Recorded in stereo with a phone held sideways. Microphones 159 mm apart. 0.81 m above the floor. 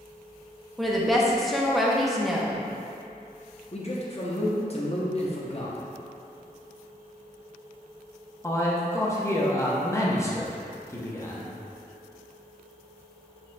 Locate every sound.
0.8 s a woman speaking: centre (ahead or behind), 0.5 m
3.7 s a man speaking: 40° left (ahead or behind), 0.6 m
8.4 s a man speaking: 20° left (ahead or behind), 0.5 m